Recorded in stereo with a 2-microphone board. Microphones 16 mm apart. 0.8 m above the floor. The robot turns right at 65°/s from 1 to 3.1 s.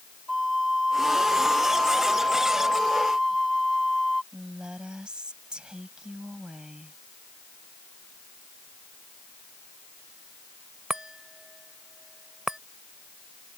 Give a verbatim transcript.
Let us take you away.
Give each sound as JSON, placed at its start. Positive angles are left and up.
{"t": 0.3, "sound": "a flute", "azimuth_deg": -155}
{"t": 4.3, "sound": "a woman speaking", "side_deg": -70}
{"t": 10.9, "sound": "a chime", "side_deg": -30}